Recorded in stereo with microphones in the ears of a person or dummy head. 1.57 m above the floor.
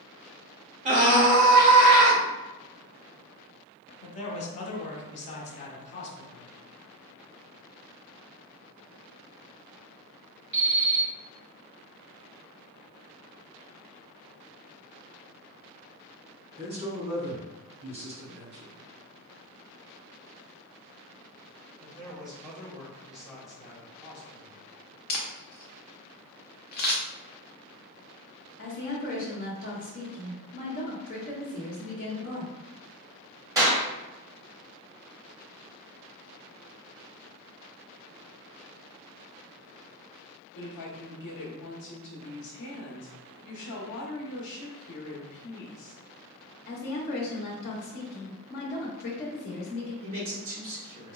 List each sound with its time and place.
0.8 s a scream: 35° right (ahead or behind), 1.2 m
4.0 s a man speaking: 35° left (ahead or behind), 0.9 m
10.5 s an alarm clock: 50° right (ahead or behind), 1.7 m
16.6 s a man speaking: 35° right (ahead or behind), 2.0 m
21.8 s a man speaking: centre (ahead or behind), 1.1 m
25.1 s a camera shutter: 50° left (ahead or behind), 0.5 m
28.6 s a woman speaking: 60° left (ahead or behind), 0.9 m
33.5 s a clap: 15° right (ahead or behind), 1.5 m
40.5 s a woman speaking: 75° left (ahead or behind), 0.8 m
46.7 s a woman speaking: 50° left (ahead or behind), 0.8 m
50.0 s a man speaking: 40° right (ahead or behind), 1.5 m